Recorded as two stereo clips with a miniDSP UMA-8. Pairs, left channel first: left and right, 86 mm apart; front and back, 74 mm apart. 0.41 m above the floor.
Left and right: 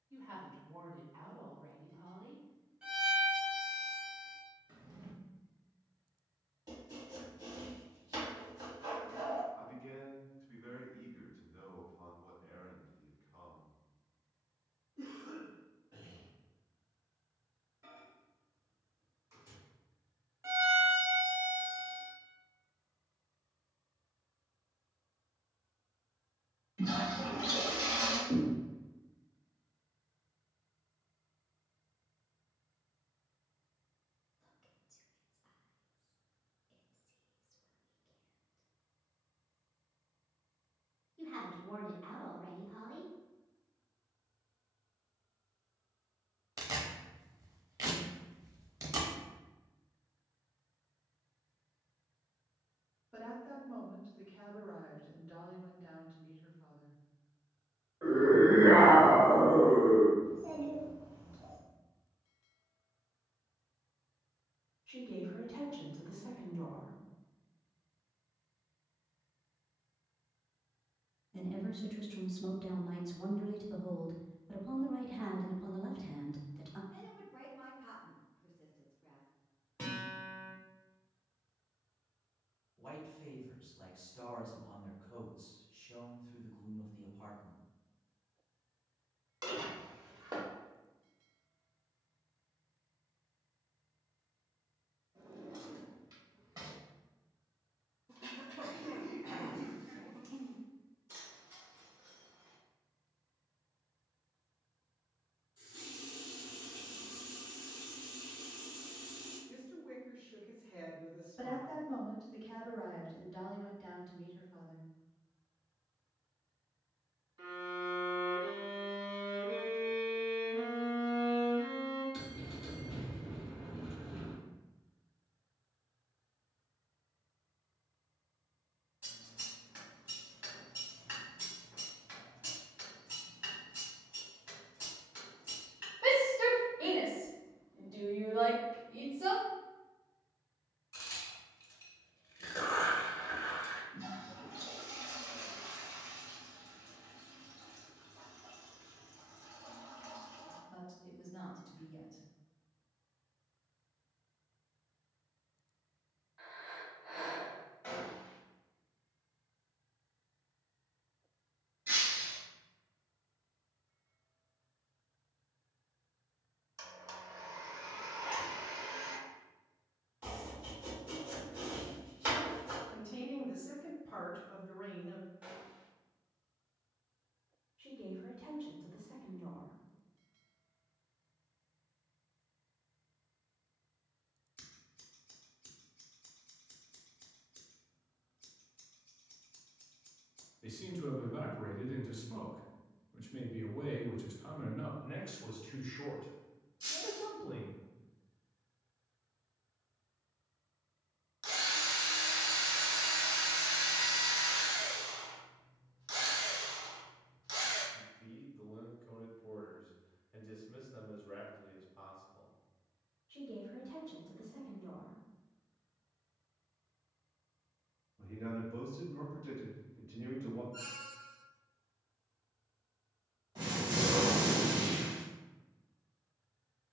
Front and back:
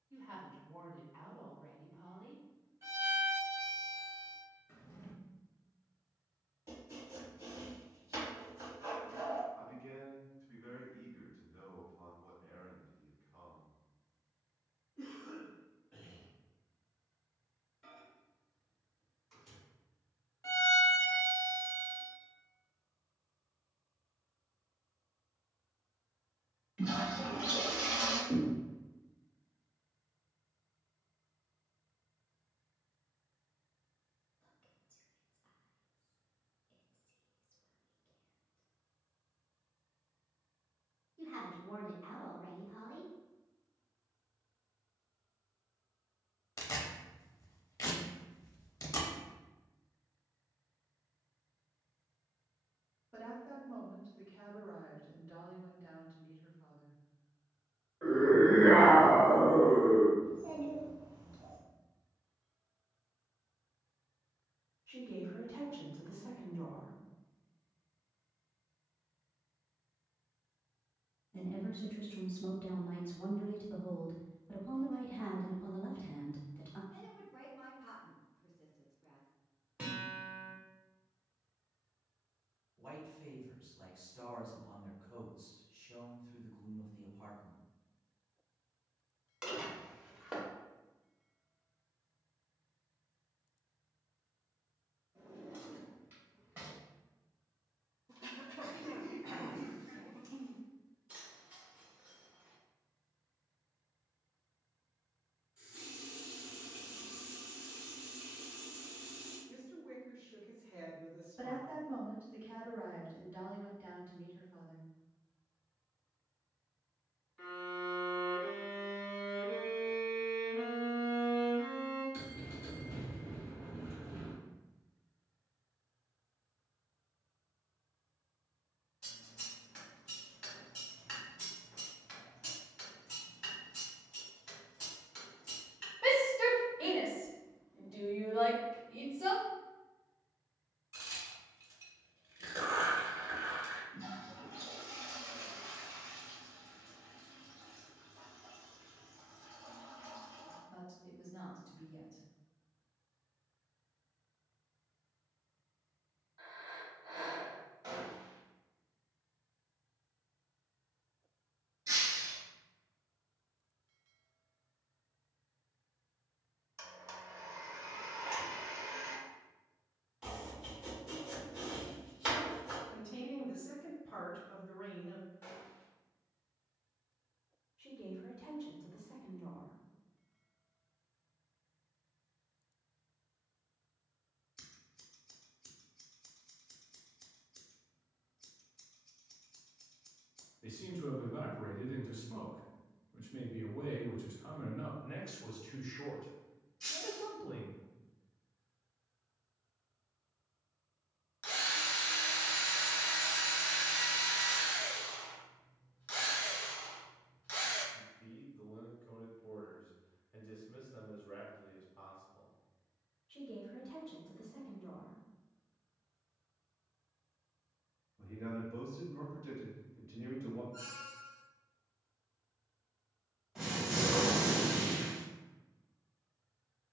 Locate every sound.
0.1 s a woman speaking: 135° right, 1.8 m; by 2.5 s 90° right, 1.7 m
2.8 s a violin: 160° right, 1.1 m
4.7 s a drawer: 55° right, 0.6 m
6.7 s chopping: 130° right, 1.1 m
9.6 s a man speaking: 125° right, 2.0 m
15.0 s a cough: 70° right, 1.7 m
17.8 s a microwave: 80° right, 1.1 m
20.4 s a violin: 40° right, 0.6 m
26.8 s a toilet flushing: 110° right, 1.1 m
28.3 s a thud: 125° right, 1.6 m
34.4 s whispering: 5° right, 0.9 m
41.2 s a woman speaking: 150° left, 1.8 m
46.6 s tearing paper: 45° right, 0.5 m
53.1 s a woman speaking: 145° right, 1.3 m
58.0 s a scream: 105° right, 1.7 m
60.2 s a child speaking: 150° right, 1.4 m
64.9 s a woman speaking: 150° right, 1.6 m
71.3 s a woman speaking: 5° right, 0.8 m
76.9 s a woman speaking: 95° left, 1.4 m
79.8 s a guitar: 130° left, 0.8 m
82.8 s a man speaking: 130° left, 1.3 m
89.4 s dishes clattering: 100° right, 0.7 m
95.2 s a drawer: 120° right, 0.9 m
98.1 s throat clearing: 145° right, 1.0 m
101.1 s keys jangling: 125° right, 0.8 m
105.6 s a running tap: 105° right, 1.4 m
109.5 s a woman speaking: 150° right, 1.2 m
111.4 s a woman speaking: 170° left, 1.4 m
117.4 s a violin: 80° right, 1.9 m
122.1 s a bell: 170° right, 0.9 m
129.0 s scissors: 60° right, 1.3 m
136.0 s a shout: 100° right, 1.7 m
140.9 s a crack: 140° left, 0.5 m
143.9 s a toilet flushing: 135° right, 1.9 m
150.7 s a woman speaking: 170° left, 1.7 m
156.4 s breathing: 170° right, 0.8 m
157.8 s a gunshot: 155° left, 0.7 m
161.9 s breaking glass: 150° right, 0.6 m
166.8 s a blender: 130° right, 0.6 m
168.2 s a zipper: 145° right, 1.9 m
170.2 s chopping: 110° right, 1.4 m
172.9 s a woman speaking: 55° left, 1.3 m
175.4 s a gunshot: 25° right, 0.5 m
177.8 s a woman speaking: 135° right, 1.4 m
184.6 s scissors: 70° left, 0.6 m
190.6 s a man speaking: 175° right, 0.8 m
195.0 s a man speaking: 45° left, 0.7 m
196.8 s breaking glass: 80° right, 0.9 m
201.4 s a drill: 65° right, 0.7 m
207.9 s a man speaking: 20° left, 0.8 m
213.3 s a woman speaking: 80° right, 1.1 m
218.2 s a man speaking: 135° right, 1.5 m
220.7 s a squeak: 175° left, 1.2 m
223.6 s an explosion: 95° right, 1.4 m